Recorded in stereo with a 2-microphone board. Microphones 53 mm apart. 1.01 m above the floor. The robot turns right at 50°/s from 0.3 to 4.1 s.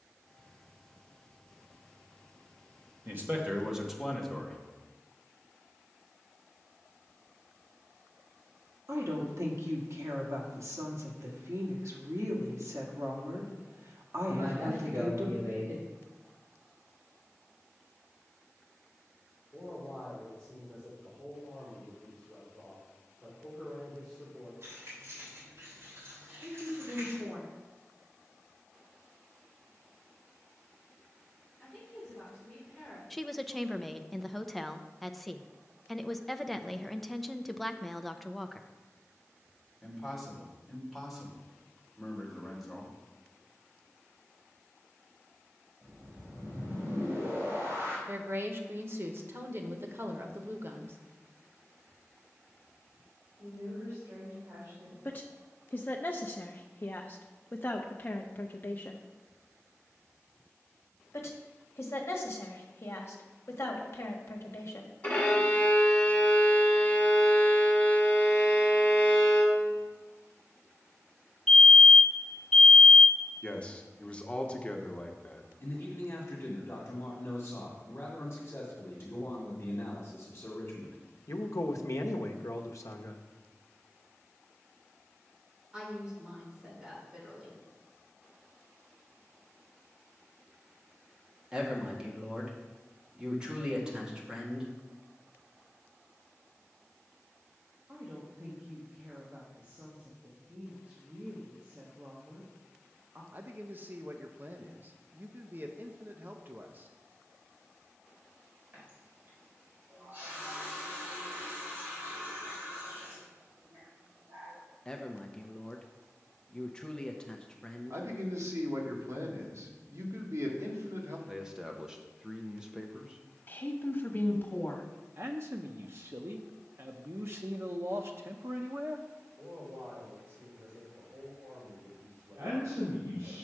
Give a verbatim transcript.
The inspector was explanatory. "I don't think you care about the Sons of the Phoenix, really," said Robert. "I you have might have to go when you made it." For a while, it seemed as if the whole army would be swept off, but Booker and his support. Thank you for the report. I think he is about to leave Paris. She was a chambermaid in the hotel at sea, and it was evidently her intention to blackmail Doctor Walker. "Impossible, impossible," murmured Lorenzo. Their grayish-green suits toned in with the color of the blue guns. He knew her strange passion. "But is that necessary?" he asked, without apparent perturbation. But is that necessary? he asked, without apparent perturbation. Yes, it was altogether like that. In the evening after dinner, Doctor Martineau sought, rather unsuccessfully, to go on with the analysis of Sir Richmond. "You will go with me anyway, Geralt of Sanga." "I used mine," said Beth bitterly. "Ever, my dear lord. You are truly a attached friend." "I don't think you care about the Sons of the Phoenix, really," said Robert. I begin to see what your plan is. You could be of infinite help to us. Ever, my dear lord. You are truly a attached friend. I begin to see what your plan is. You could be of infinite help. They established three newspapers. Hate them for being poor. Answer me, you silly. Have you seen a lost temper anywhere? For a while, it seemed as if the whole army would be swept. Answer me, you silly.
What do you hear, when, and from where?
3.0 s a man speaking: 45° right, 1.3 m; by 4.6 s 5° left, 1.3 m
8.9 s a woman speaking: 65° right (ahead or behind), 1.7 m
14.3 s a man speaking: 65° right (ahead or behind), 4 m
19.5 s a man speaking: 10° right (ahead or behind), 3 m
24.6 s keys jangling: 50° right (ahead or behind), 3 m
26.3 s a woman speaking: 25° right (ahead or behind), 2.5 m
31.6 s a woman speaking: 10° right (ahead or behind), 3 m
33.1 s a woman speaking: 5° left (ahead or behind), 0.5 m
39.8 s a man speaking: centre (ahead or behind), 2.5 m
45.8 s a whoosh: 55° right (ahead or behind), 3 m
48.1 s a woman speaking: 45° right (ahead or behind), 1.0 m
53.4 s a woman speaking: 50° right (ahead or behind), 4.5 m
55.0 s a woman speaking: 35° left (ahead or behind), 0.5 m
61.1 s a woman speaking: 55° left (ahead or behind), 1.3 m
65.0 s a violin: 25° left (ahead or behind), 2 m
71.5 s a fire alarm: 5° left (ahead or behind), 1.2 m
73.4 s a man speaking: 25° left (ahead or behind), 0.9 m
75.6 s a man speaking: 45° left (ahead or behind), 1.9 m
81.3 s a man speaking: 75° left (ahead or behind), 0.9 m
85.7 s a woman speaking: 10° right (ahead or behind), 3.5 m
91.5 s a man speaking: 15° right (ahead or behind), 1.7 m
97.9 s a woman speaking: 35° right (ahead or behind), 1.3 m
103.3 s a man speaking: 40° right (ahead or behind), 0.7 m
108.7 s a running tap: 40° right (ahead or behind), 3 m
114.8 s a man speaking: 15° left (ahead or behind), 0.7 m
117.9 s a man speaking: 60° right (ahead or behind), 1.3 m
121.3 s a man speaking: 10° right (ahead or behind), 0.7 m
123.5 s a woman speaking: 40° left (ahead or behind), 1.2 m
125.2 s a man speaking: 50° right (ahead or behind), 0.6 m
129.4 s a man speaking: 45° right (ahead or behind), 3 m
132.4 s a man speaking: 75° right (ahead or behind), 3 m